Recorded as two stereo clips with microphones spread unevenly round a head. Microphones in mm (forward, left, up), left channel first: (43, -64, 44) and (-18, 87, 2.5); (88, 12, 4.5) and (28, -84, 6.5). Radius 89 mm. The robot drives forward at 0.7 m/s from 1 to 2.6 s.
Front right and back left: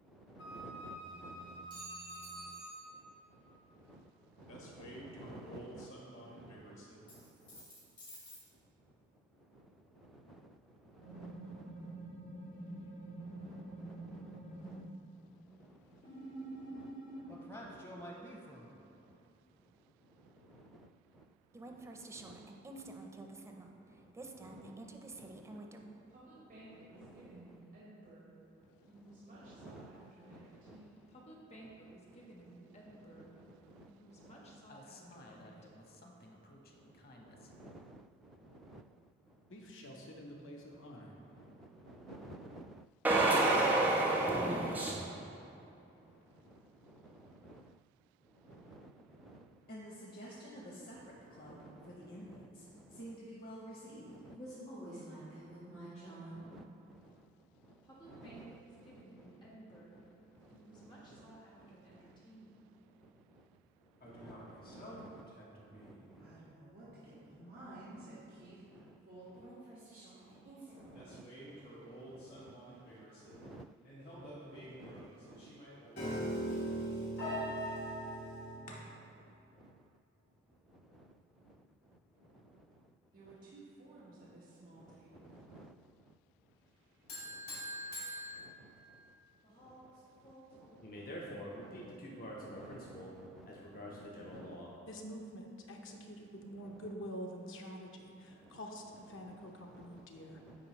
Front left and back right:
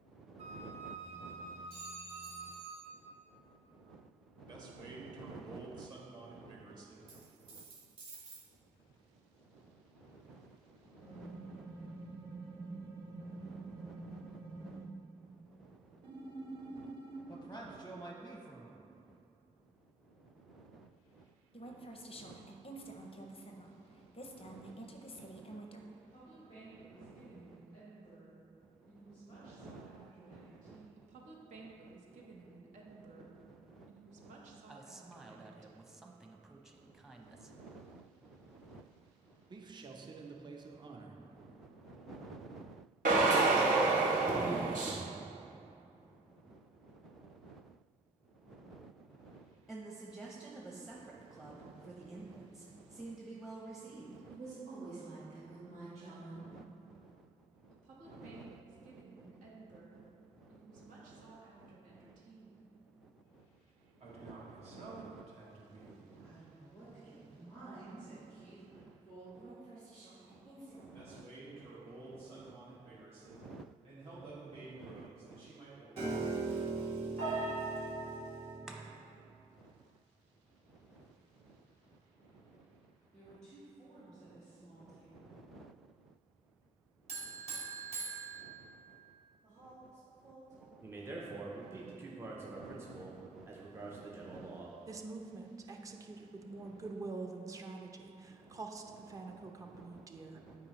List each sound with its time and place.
0.4 s a flute: 95° right, 0.6 m; by 2.7 s 150° right, 1.3 m
1.7 s a clink: 175° left, 1.7 m
4.5 s a man speaking: 70° right, 1.5 m
7.1 s a dropped coin: 130° right, 2 m
11.0 s typing on a keyboard: 85° right, 1.5 m
17.3 s a man speaking: 5° left, 0.7 m
21.5 s a woman speaking: 55° left, 0.6 m
25.9 s a woman speaking: 115° left, 1.6 m
31.0 s a woman speaking: 125° right, 0.9 m
34.7 s a man speaking: 35° right, 0.8 m
39.5 s a man speaking: 70° right, 0.7 m
43.0 s a drill: 165° right, 0.6 m
49.7 s a woman speaking: 35° right, 0.8 m
54.3 s a woman speaking: 125° right, 1.7 m
57.7 s a woman speaking: 140° right, 1.4 m
64.0 s a man speaking: 105° right, 1.5 m
66.2 s a woman speaking: 135° left, 1.7 m
69.3 s a woman speaking: 135° left, 1.8 m
70.9 s a man speaking: 100° right, 1.5 m
76.0 s a piano: 100° right, 2 m
78.7 s chopping: 35° right, 0.9 m
83.1 s a woman speaking: 145° left, 1.0 m
87.1 s a buzzer: 100° right, 1.9 m
89.4 s a woman speaking: 110° right, 1.5 m
90.8 s a man speaking: 65° right, 0.7 m
94.9 s a woman speaking: 60° right, 0.7 m